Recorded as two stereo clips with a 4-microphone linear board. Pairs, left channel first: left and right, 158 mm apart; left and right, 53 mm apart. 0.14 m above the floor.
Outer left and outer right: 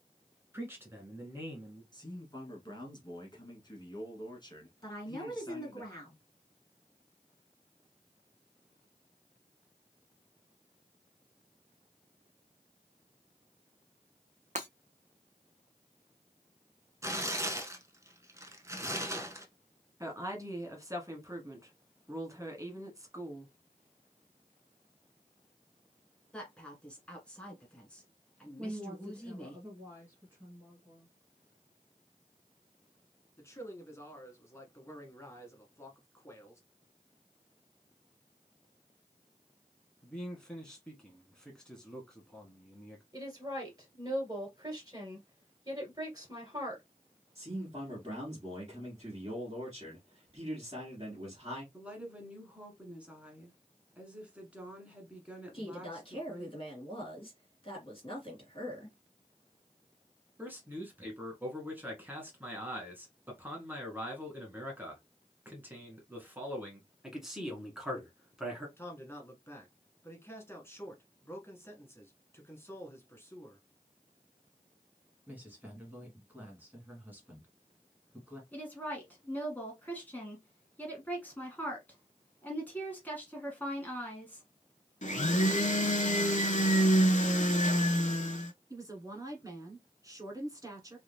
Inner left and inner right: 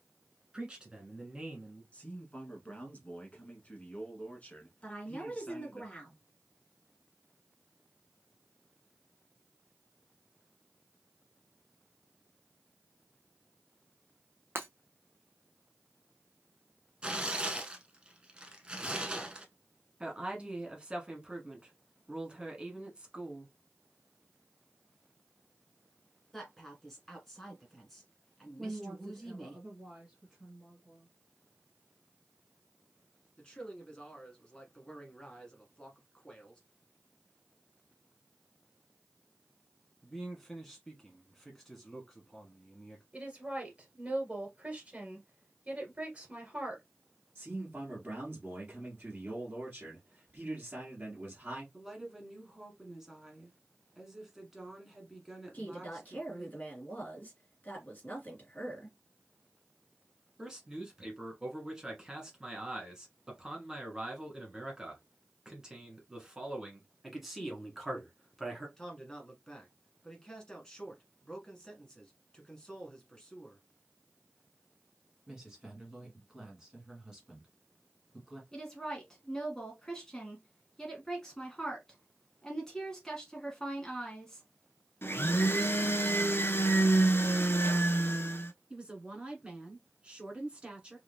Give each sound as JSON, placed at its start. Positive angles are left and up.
{"t": 0.5, "sound": "a man speaking", "side_deg": -15, "distance_m": 1.3}
{"t": 1.9, "sound": "a man speaking", "side_deg": 30, "distance_m": 1.2}
{"t": 4.8, "sound": "a woman speaking", "side_deg": 25, "distance_m": 2.0}
{"t": 14.6, "sound": "breaking glass", "side_deg": -50, "distance_m": 0.7}
{"t": 17.0, "sound": "tearing paper", "side_deg": -20, "distance_m": 0.7}
{"t": 20.0, "sound": "a woman speaking", "side_deg": -20, "distance_m": 1.1}
{"t": 26.3, "sound": "a woman speaking", "side_deg": 5, "distance_m": 1.6}
{"t": 28.6, "sound": "a woman speaking", "side_deg": -15, "distance_m": 1.4}
{"t": 33.4, "sound": "a man speaking", "side_deg": 20, "distance_m": 1.2}
{"t": 40.0, "sound": "a man speaking", "side_deg": 5, "distance_m": 1.0}
{"t": 43.1, "sound": "a woman speaking", "side_deg": -25, "distance_m": 2.0}
{"t": 47.4, "sound": "a man speaking", "side_deg": -35, "distance_m": 1.7}
{"t": 51.7, "sound": "a woman speaking", "side_deg": -10, "distance_m": 1.2}
{"t": 55.5, "sound": "a woman speaking", "side_deg": 35, "distance_m": 1.9}
{"t": 60.4, "sound": "a man speaking", "side_deg": -15, "distance_m": 1.3}
{"t": 67.0, "sound": "a man speaking", "side_deg": -5, "distance_m": 1.3}
{"t": 68.8, "sound": "a man speaking", "side_deg": 15, "distance_m": 1.2}
{"t": 75.3, "sound": "a woman speaking", "side_deg": -10, "distance_m": 1.6}
{"t": 78.5, "sound": "a woman speaking", "side_deg": 10, "distance_m": 1.4}
{"t": 85.0, "sound": "a blender", "side_deg": 55, "distance_m": 0.6}
{"t": 88.7, "sound": "a woman speaking", "side_deg": -25, "distance_m": 1.2}